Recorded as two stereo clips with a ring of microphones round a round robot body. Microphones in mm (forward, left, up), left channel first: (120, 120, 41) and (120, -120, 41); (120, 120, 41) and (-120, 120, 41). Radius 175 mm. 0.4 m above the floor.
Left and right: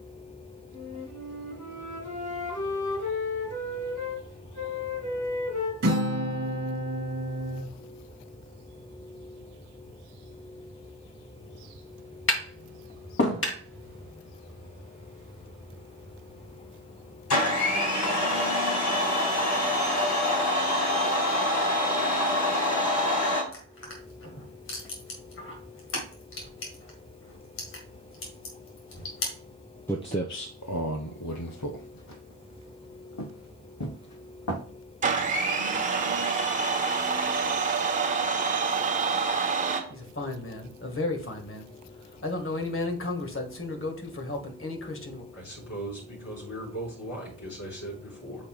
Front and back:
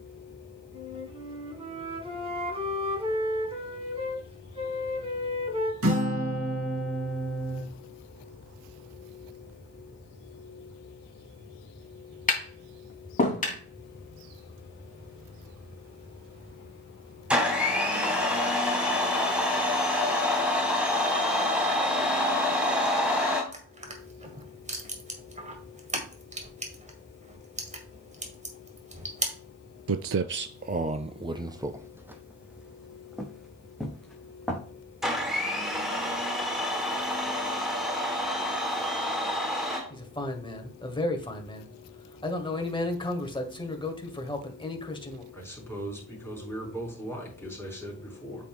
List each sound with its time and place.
0.7 s a flute: 115° left, 2.5 m
5.8 s a guitar: 150° right, 3 m
12.3 s tapping: 55° left, 3.5 m
17.3 s a blender: 95° left, 3 m
23.5 s crushing: 120° left, 2.0 m
29.9 s footsteps: 175° left, 0.6 m; by 34.6 s 85° left, 3 m
35.0 s a blender: 95° right, 1.4 m
39.9 s a man speaking: 70° left, 1.8 m
45.3 s a man speaking: 80° left, 5 m